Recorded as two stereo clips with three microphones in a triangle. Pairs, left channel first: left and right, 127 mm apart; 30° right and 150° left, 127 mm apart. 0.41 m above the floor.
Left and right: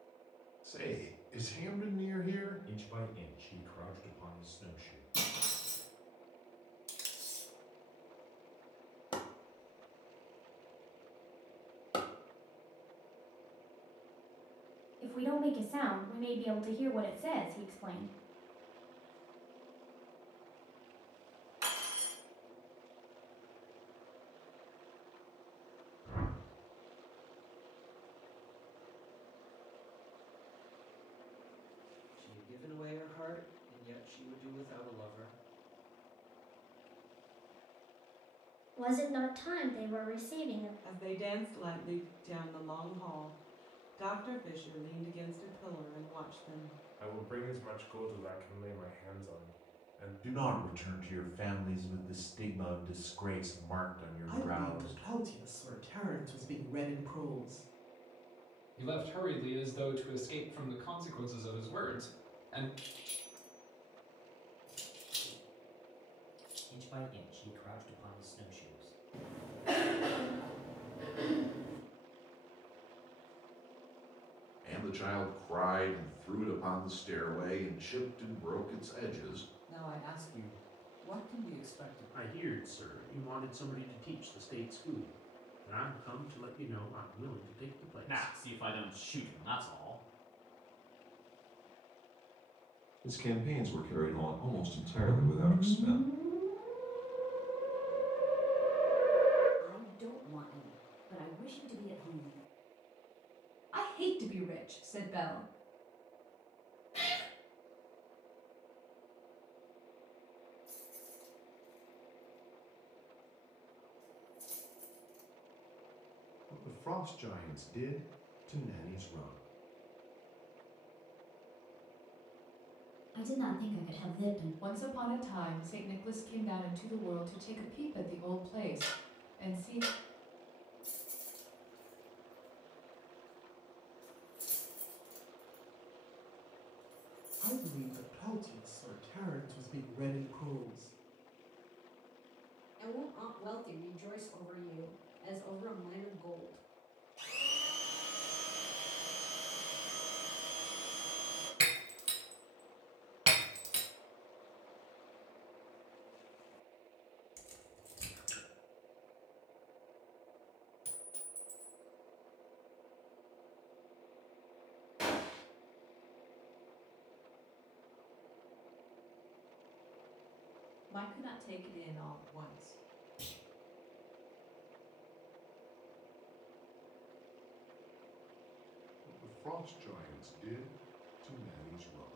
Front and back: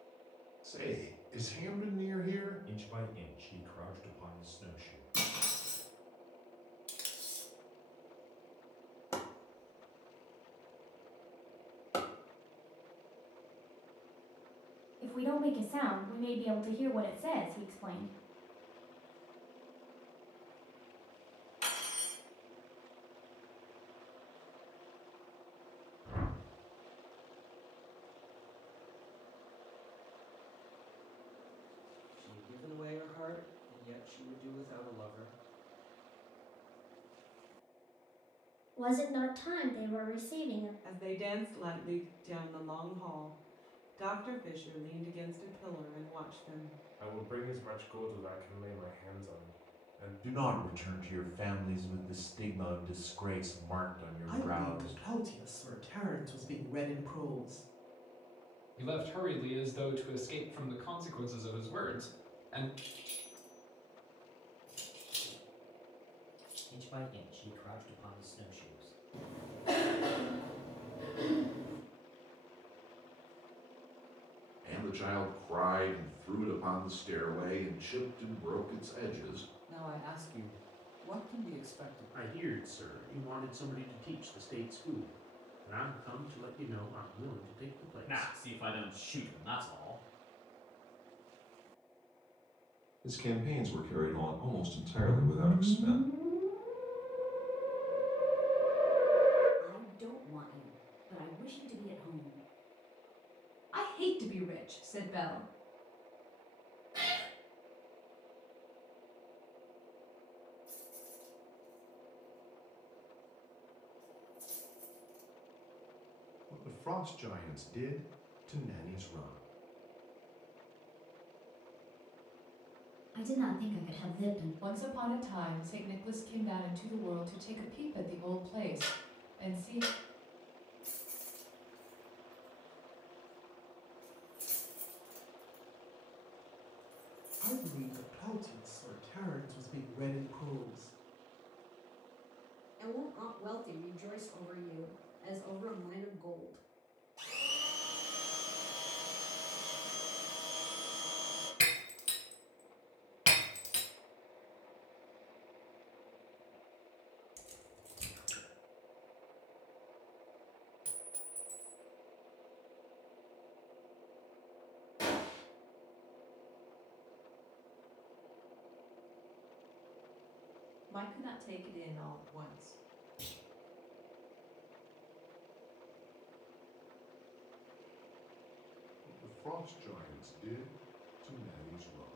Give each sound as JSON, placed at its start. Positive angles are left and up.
{"t": 0.6, "sound": "a man speaking", "azimuth_deg": 135, "distance_m": 0.8}
{"t": 2.7, "sound": "a man speaking", "azimuth_deg": 30, "distance_m": 1.6}
{"t": 5.1, "sound": "cutlery clinking", "azimuth_deg": 40, "distance_m": 1.5}
{"t": 6.9, "sound": "tape being pulled", "azimuth_deg": -90, "distance_m": 0.7}
{"t": 9.1, "sound": "chopping", "azimuth_deg": 35, "distance_m": 0.5}
{"t": 15.0, "sound": "a woman speaking", "azimuth_deg": 5, "distance_m": 1.2}
{"t": 21.6, "sound": "cutlery clinking", "azimuth_deg": -30, "distance_m": 1.0}
{"t": 26.1, "sound": "a whoosh", "azimuth_deg": 135, "distance_m": 1.1}
{"t": 32.2, "sound": "a man speaking", "azimuth_deg": 130, "distance_m": 1.1}
{"t": 38.8, "sound": "a woman speaking", "azimuth_deg": -10, "distance_m": 1.1}
{"t": 40.8, "sound": "a woman speaking", "azimuth_deg": 95, "distance_m": 1.4}
{"t": 47.0, "sound": "a man speaking", "azimuth_deg": 175, "distance_m": 1.1}
{"t": 50.2, "sound": "a man speaking", "azimuth_deg": 150, "distance_m": 1.2}
{"t": 54.3, "sound": "a woman speaking", "azimuth_deg": -125, "distance_m": 1.1}
{"t": 58.8, "sound": "a man speaking", "azimuth_deg": 50, "distance_m": 1.8}
{"t": 62.8, "sound": "keys jangling", "azimuth_deg": 0, "distance_m": 1.1}
{"t": 66.7, "sound": "a man speaking", "azimuth_deg": 0, "distance_m": 1.6}
{"t": 69.1, "sound": "a cough", "azimuth_deg": 5, "distance_m": 1.4}
{"t": 74.6, "sound": "a man speaking", "azimuth_deg": 160, "distance_m": 0.8}
{"t": 79.7, "sound": "a man speaking", "azimuth_deg": 110, "distance_m": 1.0}
{"t": 82.1, "sound": "a man speaking", "azimuth_deg": 110, "distance_m": 1.3}
{"t": 88.1, "sound": "a man speaking", "azimuth_deg": 70, "distance_m": 1.3}
{"t": 93.0, "sound": "a man speaking", "azimuth_deg": 50, "distance_m": 0.9}
{"t": 95.0, "sound": "a whoosh", "azimuth_deg": 165, "distance_m": 1.5}
{"t": 99.6, "sound": "a woman speaking", "azimuth_deg": 35, "distance_m": 0.7}
{"t": 103.7, "sound": "a woman speaking", "azimuth_deg": -55, "distance_m": 1.3}
{"t": 106.9, "sound": "a cat meowing", "azimuth_deg": 105, "distance_m": 0.6}
{"t": 110.7, "sound": "keys jangling", "azimuth_deg": 75, "distance_m": 1.1}
{"t": 116.5, "sound": "a man speaking", "azimuth_deg": 55, "distance_m": 0.8}
{"t": 123.1, "sound": "a woman speaking", "azimuth_deg": 45, "distance_m": 1.8}
{"t": 124.6, "sound": "a woman speaking", "azimuth_deg": 125, "distance_m": 1.4}
{"t": 128.8, "sound": "ticking", "azimuth_deg": -140, "distance_m": 1.1}
{"t": 130.8, "sound": "keys jangling", "azimuth_deg": 45, "distance_m": 1.8}
{"t": 137.4, "sound": "a woman speaking", "azimuth_deg": -75, "distance_m": 0.9}
{"t": 142.8, "sound": "a woman speaking", "azimuth_deg": 105, "distance_m": 1.1}
{"t": 147.2, "sound": "a blender", "azimuth_deg": 95, "distance_m": 0.9}
{"t": 151.6, "sound": "breaking glass", "azimuth_deg": -50, "distance_m": 0.6}
{"t": 157.4, "sound": "a crack", "azimuth_deg": 155, "distance_m": 0.6}
{"t": 160.8, "sound": "a clink", "azimuth_deg": 70, "distance_m": 1.3}
{"t": 165.0, "sound": "a gunshot", "azimuth_deg": -10, "distance_m": 1.0}
{"t": 170.9, "sound": "a woman speaking", "azimuth_deg": 115, "distance_m": 1.0}
{"t": 173.2, "sound": "a clunk", "azimuth_deg": 10, "distance_m": 1.7}
{"t": 179.1, "sound": "a man speaking", "azimuth_deg": 5, "distance_m": 0.8}